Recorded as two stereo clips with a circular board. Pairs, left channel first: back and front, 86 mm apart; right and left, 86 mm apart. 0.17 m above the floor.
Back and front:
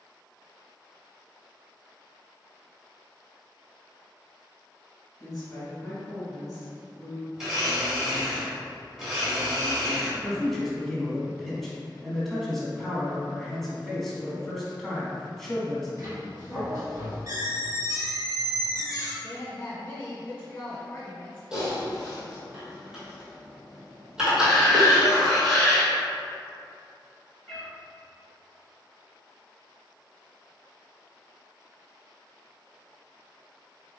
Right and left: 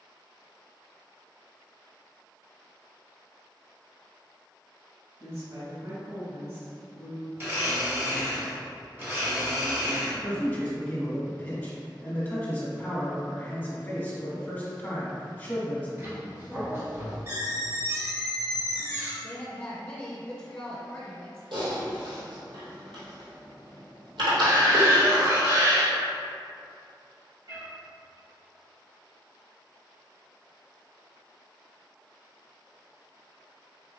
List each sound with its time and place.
5.2 s a woman speaking: 100° left, 1.7 m
7.4 s a blender: 80° left, 1.4 m
10.2 s a man speaking: 95° right, 1.0 m
16.0 s a squeak: 40° left, 1.6 m
19.2 s a woman speaking: 135° right, 1.2 m
21.5 s typing on a keyboard: 80° left, 1.8 m
24.4 s a shout: 85° left, 1.5 m
27.5 s a cat meowing: 95° left, 1.3 m